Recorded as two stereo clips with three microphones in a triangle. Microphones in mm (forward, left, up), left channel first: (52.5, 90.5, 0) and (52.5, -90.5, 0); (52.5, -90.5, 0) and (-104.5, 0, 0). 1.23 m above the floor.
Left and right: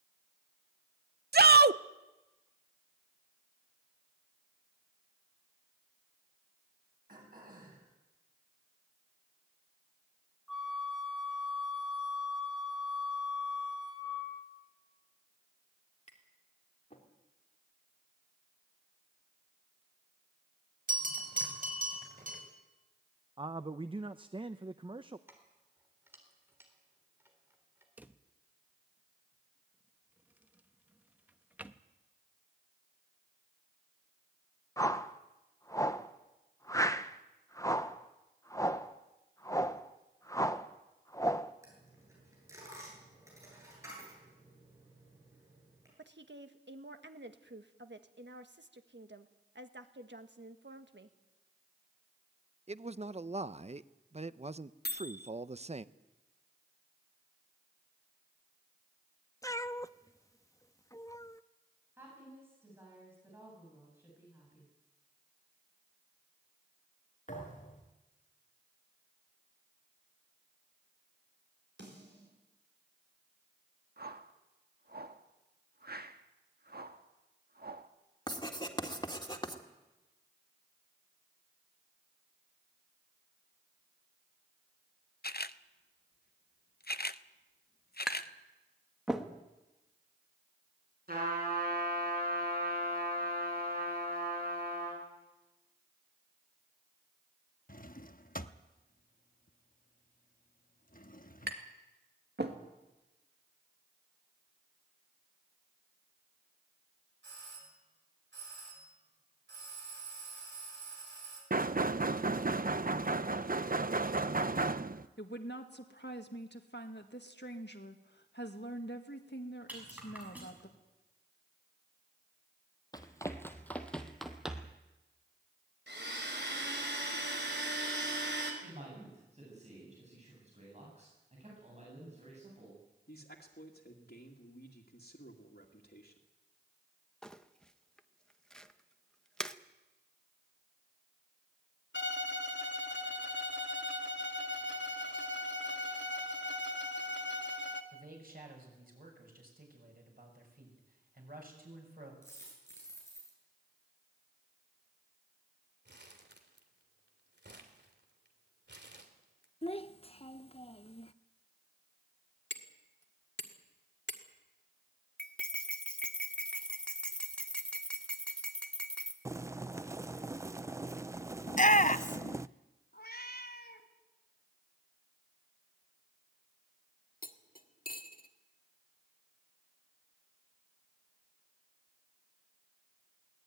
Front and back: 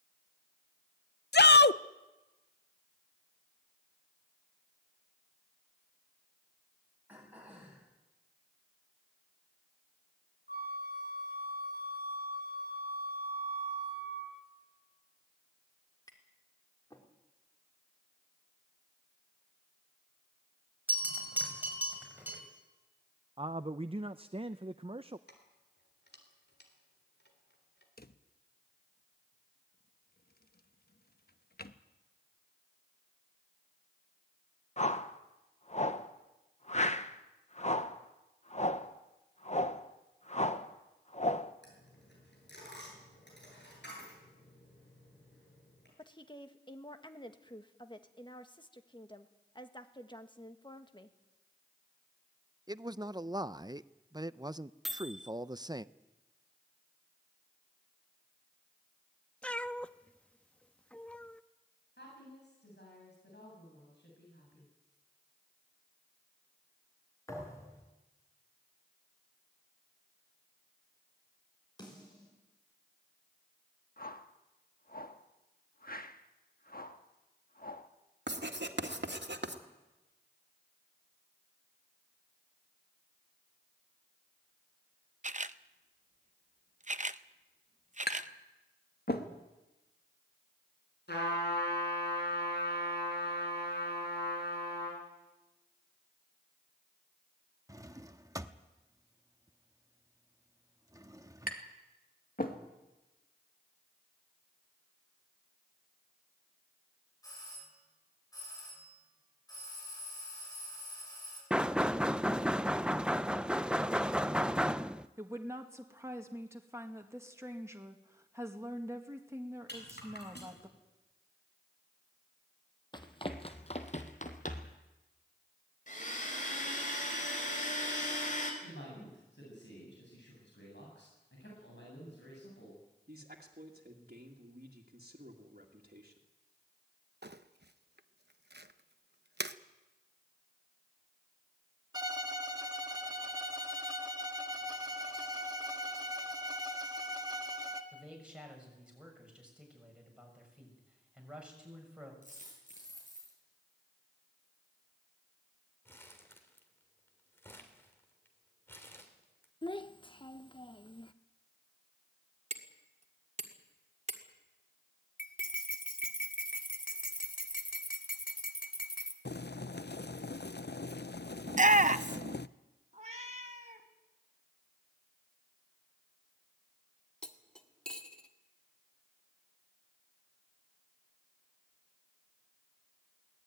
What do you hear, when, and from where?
1.3 s a shout: 55° right, 0.6 m
7.1 s throat clearing: 130° right, 9.5 m
10.5 s a flute: straight ahead, 6 m
16.1 s tapping: 40° left, 3.5 m
20.9 s a bell: 130° right, 5.5 m
23.4 s a man speaking: 150° right, 0.5 m
25.3 s keys jangling: 15° right, 3.5 m
28.0 s a drawer: 10° right, 0.9 m
34.8 s a whoosh: 15° left, 0.9 m
41.6 s a dropped coin: 15° right, 9 m
46.0 s a woman speaking: 95° right, 1.6 m
52.7 s a man speaking: 140° right, 0.6 m
54.9 s a microwave: 60° left, 0.7 m
59.4 s a cat meowing: 45° left, 0.6 m
62.0 s a woman speaking: 15° right, 7.5 m
67.3 s a thud: 40° left, 5.5 m
71.8 s a snare drum: 95° right, 6.5 m
74.0 s a whoosh: 65° right, 1.2 m
78.3 s writing: 155° left, 1.8 m
85.2 s a camera shutter: 110° left, 0.6 m
88.1 s tapping: 5° right, 1.7 m
91.1 s a trumpet: 55° right, 7.5 m
97.7 s a drawer: 85° left, 0.9 m
101.5 s tapping: 70° right, 2 m
107.2 s a doorbell: 100° right, 8 m
111.5 s knocking: 125° right, 0.7 m
115.2 s a woman speaking: 75° left, 2.0 m
119.7 s a rattle: 10° right, 6.5 m
122.9 s running footsteps: 25° left, 1.8 m; by 124.8 s 10° right, 2 m
125.9 s a blender: 75° right, 4.5 m
128.6 s a man speaking: 40° right, 8.5 m
133.1 s a man speaking: 110° left, 2 m
137.2 s crumpling: 175° left, 0.9 m
141.9 s a violin: 80° left, 1.6 m
147.9 s a man speaking: 125° right, 7 m
152.2 s a dropped coin: 15° left, 9 m
155.8 s crumpling: 110° right, 2.5 m
159.6 s a child speaking: 30° left, 0.8 m
162.5 s hammering: 100° left, 1.8 m
165.2 s cutlery clinking: 5° left, 1.7 m
169.2 s boiling: 15° right, 0.5 m
171.5 s a shout: 120° left, 0.7 m
172.9 s a cat meowing: 105° left, 2 m
177.2 s cutlery clinking: 55° left, 1.4 m